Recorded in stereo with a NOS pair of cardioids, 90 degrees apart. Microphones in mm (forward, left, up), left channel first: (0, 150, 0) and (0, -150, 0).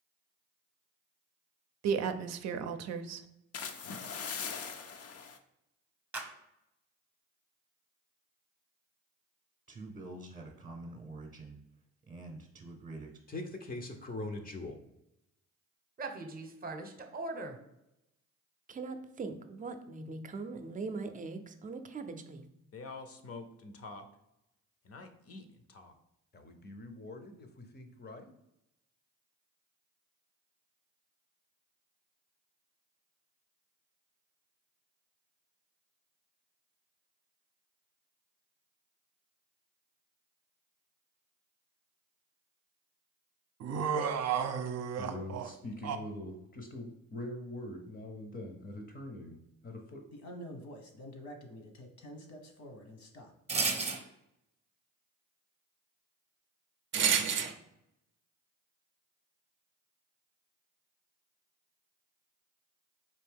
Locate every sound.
1.8 s a woman speaking: 60° right, 0.5 m
3.5 s a splash: 55° left, 0.5 m
6.1 s a clap: 5° right, 0.8 m
9.7 s a man speaking: 35° right, 0.9 m
13.3 s a man speaking: 30° left, 0.5 m
16.0 s a woman speaking: 30° right, 0.8 m
18.7 s a woman speaking: 25° right, 0.5 m
22.7 s a man speaking: 50° left, 0.7 m
26.3 s a man speaking: 35° left, 0.7 m
43.6 s laughter: 60° right, 0.7 m
45.0 s a man speaking: 40° left, 0.7 m
50.1 s a man speaking: 65° left, 1.2 m
53.5 s a rattle: 20° right, 0.8 m
56.9 s a rattle: 40° right, 0.5 m